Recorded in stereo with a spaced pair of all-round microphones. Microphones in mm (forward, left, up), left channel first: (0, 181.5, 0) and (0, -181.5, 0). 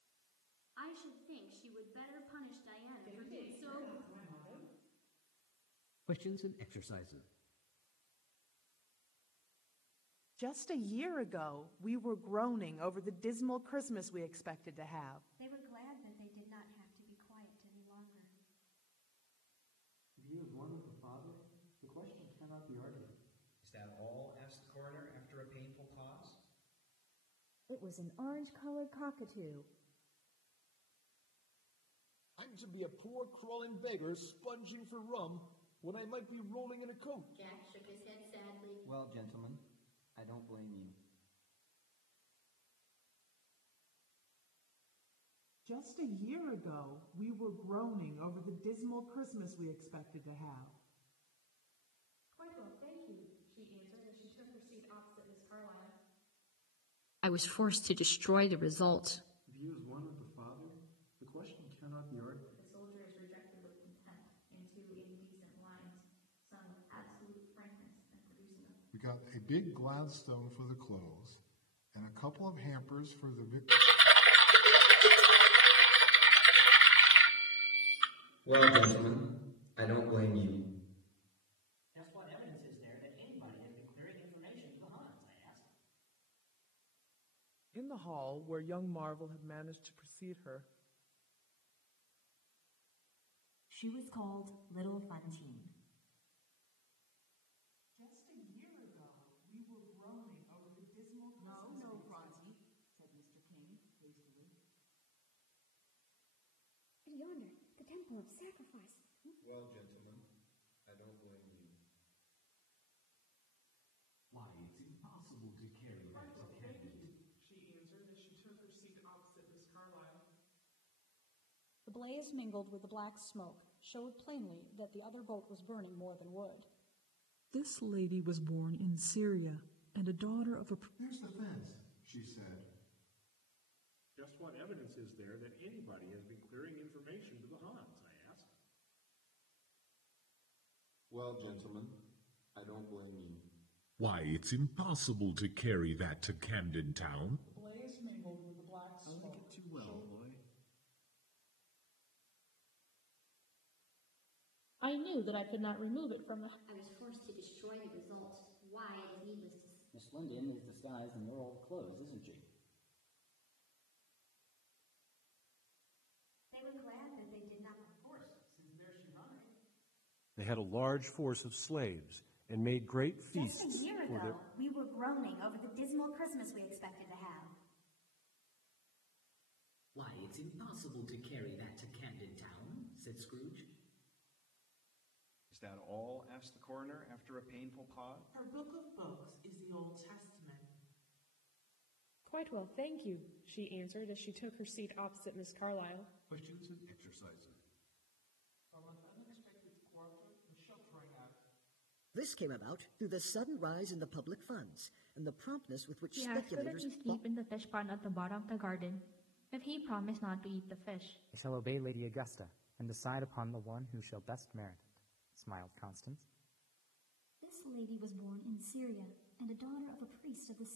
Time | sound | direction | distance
0.8 | a woman speaking | 40° right (ahead or behind) | 4.5 m
3.0 | a woman speaking | 20° right (ahead or behind) | 8.5 m
6.1 | a man speaking | 60° left (ahead or behind) | 0.8 m
10.4 | a woman speaking | centre (ahead or behind) | 0.9 m
15.4 | a woman speaking | 80° right | 3.5 m
20.2 | a man speaking | 75° right (ahead or behind) | 4.5 m
23.6 | a man speaking | 30° left (ahead or behind) | 7 m
27.7 | a woman speaking | 10° right (ahead or behind) | 1.1 m
32.4 | a man speaking | 15° left (ahead or behind) | 1.8 m
37.4 | a woman speaking | 30° left (ahead or behind) | 8.5 m
38.9 | a man speaking | 80° right | 1.5 m
45.7 | a woman speaking | 50° right (ahead or behind) | 1.4 m
52.3 | a woman speaking | 45° right (ahead or behind) | 7.5 m
57.2 | a woman speaking | 45° left (ahead or behind) | 0.6 m
59.5 | a man speaking | 45° right (ahead or behind) | 4 m
62.5 | a woman speaking | 35° left (ahead or behind) | 9.5 m
68.9 | a man speaking | 75° left (ahead or behind) | 1.6 m
73.7 | typing on a keyboard | 35° right (ahead or behind) | 0.8 m
78.5 | a man speaking | 35° left (ahead or behind) | 9.5 m
82.0 | a man speaking | 80° right | 8.5 m
87.8 | a woman speaking | 5° right (ahead or behind) | 1.0 m
93.7 | a woman speaking | 60° left (ahead or behind) | 3 m
98.0 | a woman speaking | 60° right (ahead or behind) | 9.5 m
101.4 | a woman speaking | 60° right (ahead or behind) | 3 m
107.1 | a woman speaking | 20° left (ahead or behind) | 1.9 m
109.4 | a man speaking | 25° left (ahead or behind) | 7.5 m
114.3 | a man speaking | 75° left (ahead or behind) | 4.5 m
116.1 | a woman speaking | 40° left (ahead or behind) | 9 m
121.9 | a woman speaking | 15° left (ahead or behind) | 1.9 m
127.5 | a woman speaking | 40° right (ahead or behind) | 0.6 m
131.0 | a man speaking | 70° left (ahead or behind) | 4.5 m
134.2 | a man speaking | 40° right (ahead or behind) | 4 m
141.1 | a man speaking | 15° right (ahead or behind) | 5 m
144.0 | a man speaking | 35° right (ahead or behind) | 0.8 m
147.5 | a woman speaking | 10° right (ahead or behind) | 8.5 m
149.1 | a man speaking | 50° left (ahead or behind) | 2.5 m
154.8 | a woman speaking | 15° left (ahead or behind) | 2 m
156.7 | a woman speaking | 40° right (ahead or behind) | 4.5 m
159.9 | a man speaking | 15° left (ahead or behind) | 3 m
166.5 | a woman speaking | 80° left | 6.5 m
167.8 | a man speaking | 70° right (ahead or behind) | 7 m
170.4 | a man speaking | 5° left (ahead or behind) | 0.7 m
173.3 | a woman speaking | 90° left | 5 m
179.9 | a man speaking | 35° left (ahead or behind) | 5 m
185.5 | a man speaking | centre (ahead or behind) | 3 m
188.3 | a woman speaking | 65° right (ahead or behind) | 6 m
192.3 | a woman speaking | 20° left (ahead or behind) | 1.7 m
196.3 | a man speaking | 65° left (ahead or behind) | 3 m
198.7 | a woman speaking | 80° left | 8.5 m
202.2 | a man speaking | 35° right (ahead or behind) | 0.6 m
206.2 | a woman speaking | 5° right (ahead or behind) | 2.5 m
211.3 | a man speaking | 10° right (ahead or behind) | 0.6 m
217.4 | a woman speaking | 55° right (ahead or behind) | 2.5 m